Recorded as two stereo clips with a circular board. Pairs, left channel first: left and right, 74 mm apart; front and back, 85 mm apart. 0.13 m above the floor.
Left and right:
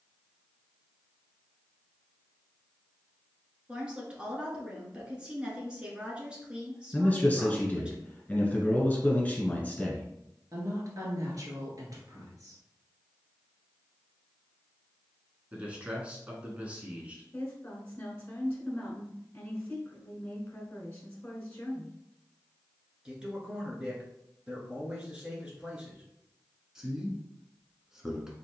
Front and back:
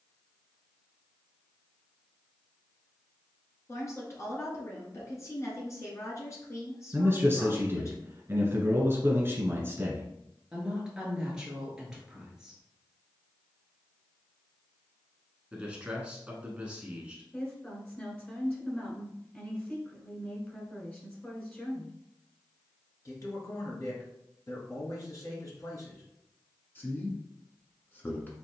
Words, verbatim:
Florence looked all about the room, but could see nothing save Roger's clean, The swaddling mistress said she frock, which did, and if the girl was willing she might stay. A not unnatural enterprise. The distress of the besieged. his thoughts now turned to the mountain, and he secretly made preparations for his journey. Get to a corner, Dick. They're always the safest places. See? Said it.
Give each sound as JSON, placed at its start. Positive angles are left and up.
{"t": 3.7, "sound": "a woman speaking", "azimuth_deg": -20, "distance_m": 1.6}
{"t": 6.9, "sound": "a man speaking", "azimuth_deg": 145, "distance_m": 1.3}
{"t": 10.5, "sound": "a woman speaking", "azimuth_deg": -100, "distance_m": 1.6}
{"t": 15.5, "sound": "a man speaking", "azimuth_deg": -125, "distance_m": 1.2}
{"t": 17.3, "sound": "a woman speaking", "azimuth_deg": 50, "distance_m": 1.3}
{"t": 23.1, "sound": "a man speaking", "azimuth_deg": -20, "distance_m": 1.7}
{"t": 26.8, "sound": "a man speaking", "azimuth_deg": -20, "distance_m": 1.2}